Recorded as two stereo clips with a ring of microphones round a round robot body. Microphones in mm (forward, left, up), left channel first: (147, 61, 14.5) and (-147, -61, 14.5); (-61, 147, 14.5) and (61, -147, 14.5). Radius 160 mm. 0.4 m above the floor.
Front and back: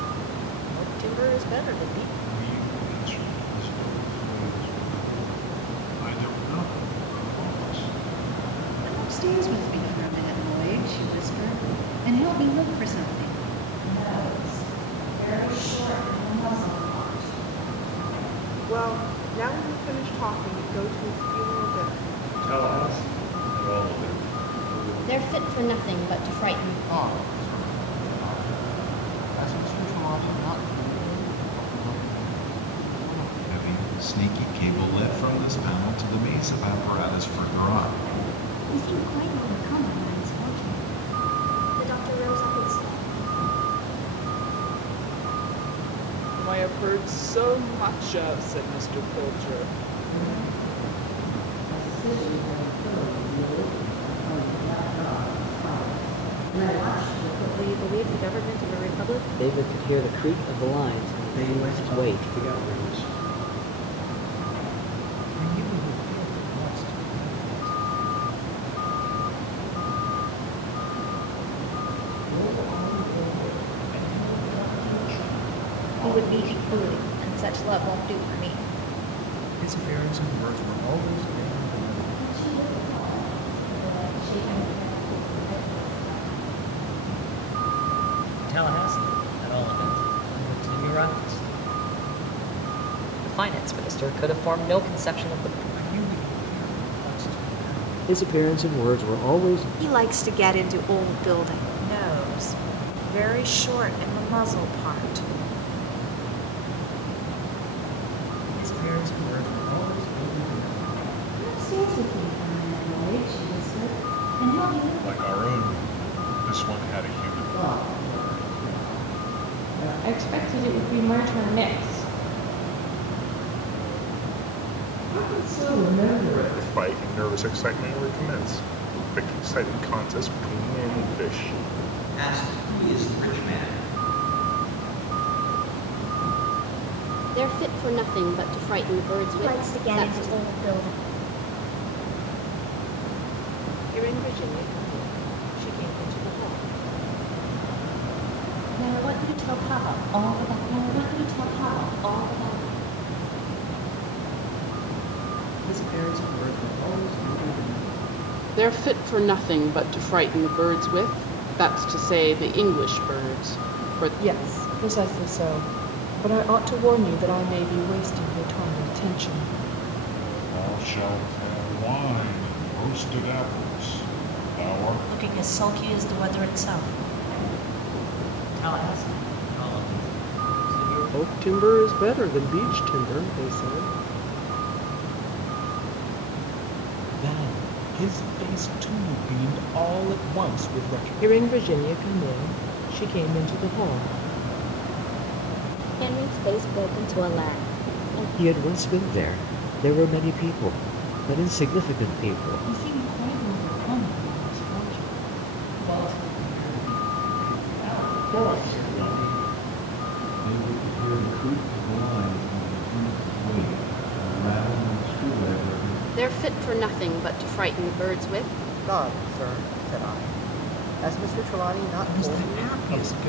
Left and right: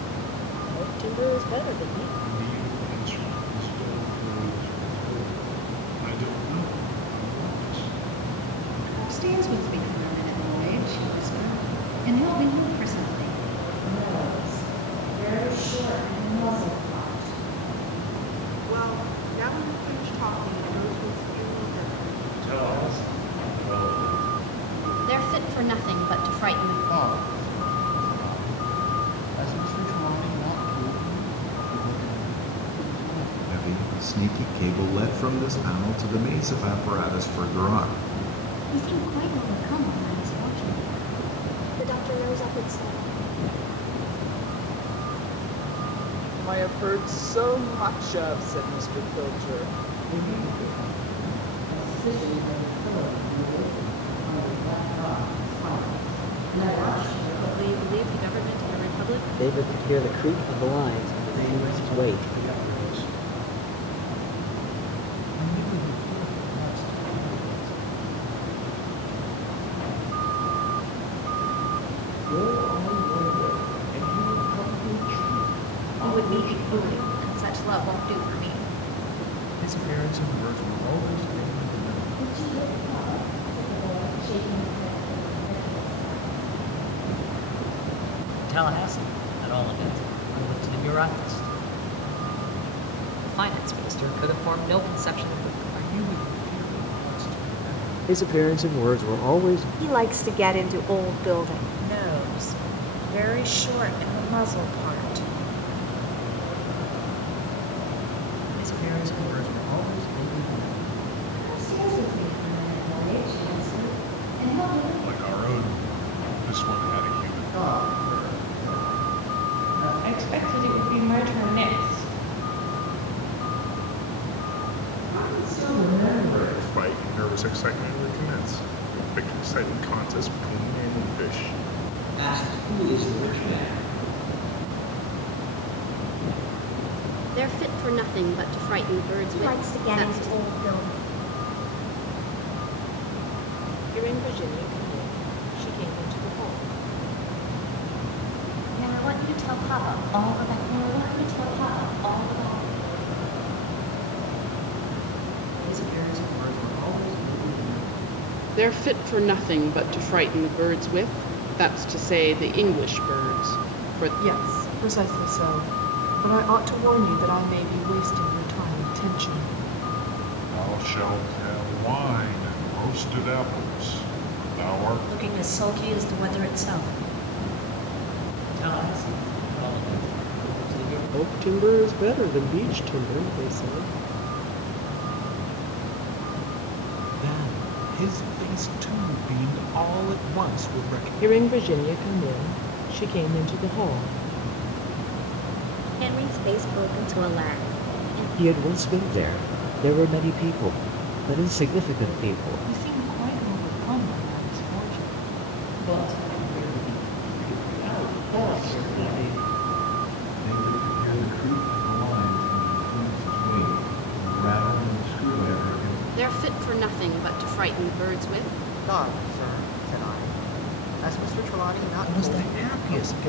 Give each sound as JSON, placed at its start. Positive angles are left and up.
{"t": 0.8, "sound": "a woman speaking", "azimuth_deg": 180, "distance_m": 1.4}
{"t": 2.2, "sound": "a man speaking", "azimuth_deg": -10, "distance_m": 4.5}
{"t": 8.9, "sound": "a woman speaking", "azimuth_deg": -105, "distance_m": 6.0}
{"t": 13.8, "sound": "a woman speaking", "azimuth_deg": 15, "distance_m": 8.0}
{"t": 18.7, "sound": "a woman speaking", "azimuth_deg": -65, "distance_m": 1.7}
{"t": 22.3, "sound": "a man speaking", "azimuth_deg": -65, "distance_m": 7.5}
{"t": 25.1, "sound": "a woman speaking", "azimuth_deg": -45, "distance_m": 1.6}
{"t": 26.9, "sound": "a man speaking", "azimuth_deg": 50, "distance_m": 3.0}
{"t": 33.5, "sound": "a man speaking", "azimuth_deg": 15, "distance_m": 3.0}
{"t": 38.7, "sound": "a woman speaking", "azimuth_deg": 65, "distance_m": 2.5}
{"t": 41.8, "sound": "a woman speaking", "azimuth_deg": 55, "distance_m": 1.4}
{"t": 46.4, "sound": "a woman speaking", "azimuth_deg": -130, "distance_m": 1.0}
{"t": 50.1, "sound": "a man speaking", "azimuth_deg": 0, "distance_m": 6.5}
{"t": 51.7, "sound": "a man speaking", "azimuth_deg": -35, "distance_m": 5.5}
{"t": 57.6, "sound": "a woman speaking", "azimuth_deg": -55, "distance_m": 1.2}
{"t": 59.4, "sound": "a man speaking", "azimuth_deg": 65, "distance_m": 1.3}
{"t": 61.4, "sound": "a man speaking", "azimuth_deg": -65, "distance_m": 8.0}
{"t": 65.4, "sound": "a man speaking", "azimuth_deg": 150, "distance_m": 2.5}
{"t": 72.2, "sound": "a man speaking", "azimuth_deg": 30, "distance_m": 7.0}
{"t": 76.0, "sound": "a woman speaking", "azimuth_deg": -95, "distance_m": 2.0}
{"t": 79.6, "sound": "a man speaking", "azimuth_deg": 155, "distance_m": 2.5}
{"t": 82.2, "sound": "a woman speaking", "azimuth_deg": 45, "distance_m": 7.5}
{"t": 88.4, "sound": "a man speaking", "azimuth_deg": 80, "distance_m": 2.0}
{"t": 93.2, "sound": "a man speaking", "azimuth_deg": -65, "distance_m": 1.7}
{"t": 95.8, "sound": "a man speaking", "azimuth_deg": -105, "distance_m": 3.0}
{"t": 98.1, "sound": "a man speaking", "azimuth_deg": 60, "distance_m": 0.8}
{"t": 99.8, "sound": "a woman speaking", "azimuth_deg": -150, "distance_m": 1.0}
{"t": 101.8, "sound": "a woman speaking", "azimuth_deg": -115, "distance_m": 1.5}
{"t": 108.6, "sound": "a man speaking", "azimuth_deg": 70, "distance_m": 3.0}
{"t": 111.3, "sound": "a woman speaking", "azimuth_deg": -55, "distance_m": 7.5}
{"t": 115.0, "sound": "a man speaking", "azimuth_deg": -70, "distance_m": 2.5}
{"t": 117.5, "sound": "a man speaking", "azimuth_deg": -45, "distance_m": 5.0}
{"t": 120.0, "sound": "a woman speaking", "azimuth_deg": -75, "distance_m": 8.0}
{"t": 125.1, "sound": "a woman speaking", "azimuth_deg": -95, "distance_m": 8.0}
{"t": 126.6, "sound": "a man speaking", "azimuth_deg": 115, "distance_m": 1.8}
{"t": 132.2, "sound": "a man speaking", "azimuth_deg": 5, "distance_m": 8.0}
{"t": 137.3, "sound": "a woman speaking", "azimuth_deg": -95, "distance_m": 0.9}
{"t": 139.3, "sound": "a woman speaking", "azimuth_deg": 145, "distance_m": 1.7}
{"t": 143.9, "sound": "a woman speaking", "azimuth_deg": 60, "distance_m": 1.3}
{"t": 148.8, "sound": "a woman speaking", "azimuth_deg": 130, "distance_m": 2.0}
{"t": 150.7, "sound": "a woman speaking", "azimuth_deg": -80, "distance_m": 9.5}
{"t": 155.7, "sound": "a man speaking", "azimuth_deg": -40, "distance_m": 4.5}
{"t": 158.6, "sound": "a woman speaking", "azimuth_deg": -95, "distance_m": 0.9}
{"t": 164.2, "sound": "a woman speaking", "azimuth_deg": -90, "distance_m": 1.5}
{"t": 170.5, "sound": "a man speaking", "azimuth_deg": -45, "distance_m": 2.5}
{"t": 175.1, "sound": "a woman speaking", "azimuth_deg": -125, "distance_m": 3.0}
{"t": 178.5, "sound": "a man speaking", "azimuth_deg": -5, "distance_m": 5.0}
{"t": 181.1, "sound": "a woman speaking", "azimuth_deg": -55, "distance_m": 0.8}
{"t": 187.2, "sound": "a man speaking", "azimuth_deg": -90, "distance_m": 1.2}
{"t": 191.2, "sound": "a woman speaking", "azimuth_deg": 65, "distance_m": 0.8}
{"t": 196.0, "sound": "a woman speaking", "azimuth_deg": -45, "distance_m": 0.9}
{"t": 198.4, "sound": "a man speaking", "azimuth_deg": -20, "distance_m": 0.8}
{"t": 202.7, "sound": "a woman speaking", "azimuth_deg": -50, "distance_m": 3.0}
{"t": 205.8, "sound": "a man speaking", "azimuth_deg": 45, "distance_m": 7.5}
{"t": 208.3, "sound": "a man speaking", "azimuth_deg": -60, "distance_m": 4.5}
{"t": 210.4, "sound": "a man speaking", "azimuth_deg": 95, "distance_m": 3.5}
{"t": 216.2, "sound": "a woman speaking", "azimuth_deg": -65, "distance_m": 1.2}
{"t": 218.9, "sound": "a man speaking", "azimuth_deg": 125, "distance_m": 1.4}
{"t": 222.0, "sound": "a man speaking", "azimuth_deg": 55, "distance_m": 1.9}